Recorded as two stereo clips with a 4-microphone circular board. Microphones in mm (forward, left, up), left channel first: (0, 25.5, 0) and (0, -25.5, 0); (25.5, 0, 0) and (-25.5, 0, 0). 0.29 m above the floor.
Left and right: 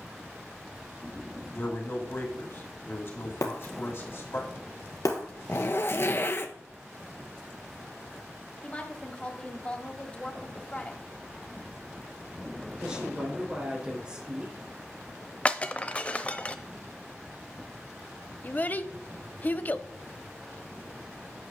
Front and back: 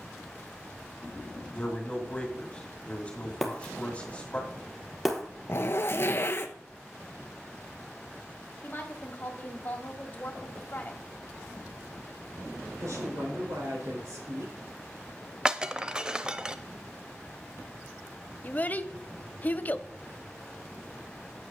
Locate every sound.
1.5 s a man speaking: 60° left, 2 m
3.4 s breaking glass: 90° left, 2 m
5.5 s a zipper: 45° left, 0.8 m
8.6 s a woman speaking: 35° left, 1.7 m
12.8 s a woman speaking: 165° right, 4 m
15.4 s breaking glass: 125° left, 0.6 m
18.4 s a child speaking: 45° left, 0.6 m